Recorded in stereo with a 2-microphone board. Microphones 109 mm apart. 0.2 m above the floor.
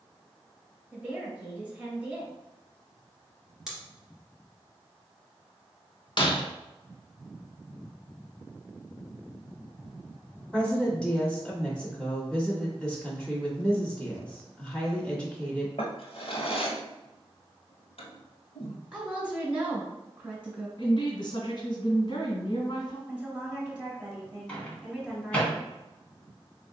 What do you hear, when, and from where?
0.9 s a woman speaking: 15° right (ahead or behind), 1.8 m
3.7 s scissors: 5° right (ahead or behind), 1.6 m
6.2 s breaking glass: 55° left (ahead or behind), 0.7 m
10.5 s a woman speaking: 10° left (ahead or behind), 1.4 m
15.8 s a drawer: 75° left (ahead or behind), 1.0 m
18.9 s a woman speaking: 10° right (ahead or behind), 1.9 m
20.8 s a woman speaking: 50° left (ahead or behind), 1.9 m
23.1 s a woman speaking: 10° right (ahead or behind), 1.6 m
24.5 s a microwave: 10° left (ahead or behind), 1.3 m